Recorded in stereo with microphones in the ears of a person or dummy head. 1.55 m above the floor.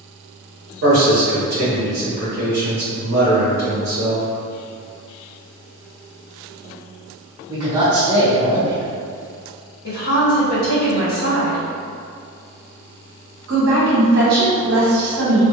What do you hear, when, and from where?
0.8 s a man speaking: 60° right (ahead or behind), 1.2 m
7.5 s a man speaking: 25° right (ahead or behind), 1.3 m
9.8 s a woman speaking: 55° left (ahead or behind), 1.1 m
13.5 s a woman speaking: 70° right (ahead or behind), 1.7 m